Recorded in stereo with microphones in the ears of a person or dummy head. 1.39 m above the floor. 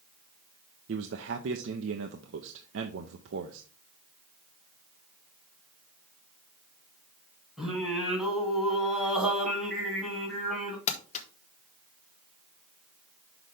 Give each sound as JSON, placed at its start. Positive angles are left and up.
{"t": 0.9, "sound": "a man speaking", "side_deg": -60, "distance_m": 0.6}
{"t": 7.6, "sound": "singing", "side_deg": -5, "distance_m": 1.8}
{"t": 10.9, "sound": "crumpling", "side_deg": 40, "distance_m": 1.2}